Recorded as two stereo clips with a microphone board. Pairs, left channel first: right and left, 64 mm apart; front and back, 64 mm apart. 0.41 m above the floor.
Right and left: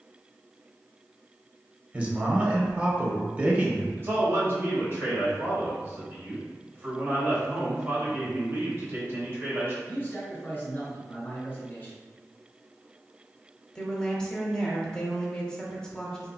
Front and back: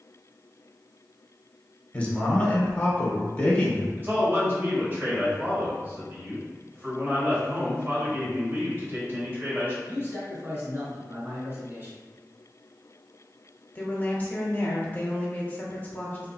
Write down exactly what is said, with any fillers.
His mama and papa were begging him. "It's all one to me what trade I follow," said the youth. "For when I left home, father gave me leave to take to any trade I chose." "You sacrifice nothing by my resignation." There were lamps here and there, but they only made separate splotches of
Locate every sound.
1.9 s a man speaking: 45° left, 0.9 m
4.0 s a man speaking: 135° left, 1.7 m
9.8 s a man speaking: 145° right, 1.8 m
13.8 s a woman speaking: 25° right, 0.8 m